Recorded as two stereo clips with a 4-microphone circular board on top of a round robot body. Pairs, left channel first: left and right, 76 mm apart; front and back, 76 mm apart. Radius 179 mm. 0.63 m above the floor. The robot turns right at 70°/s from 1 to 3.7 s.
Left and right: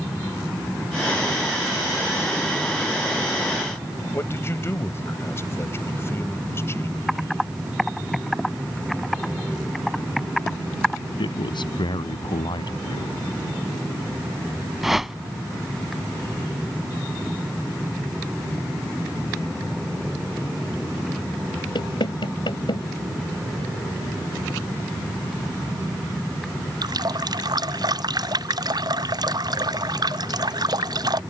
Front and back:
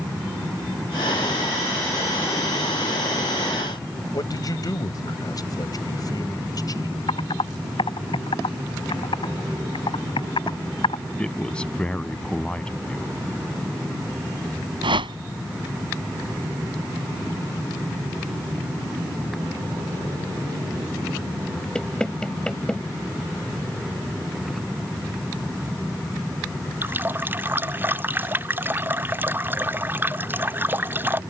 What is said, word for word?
What did you do with her as a fledgling feelings genie? It was very polite of you.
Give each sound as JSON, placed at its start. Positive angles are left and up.
{"t": 4.1, "sound": "a man speaking", "azimuth_deg": 35}
{"t": 7.1, "sound": "typing on a keyboard", "azimuth_deg": 0}
{"t": 11.2, "sound": "a man speaking", "azimuth_deg": 75}
{"t": 14.8, "sound": "a whoosh", "azimuth_deg": -175}
{"t": 21.8, "sound": "knocking", "azimuth_deg": 80}
{"t": 26.8, "sound": "a running tap", "azimuth_deg": -115}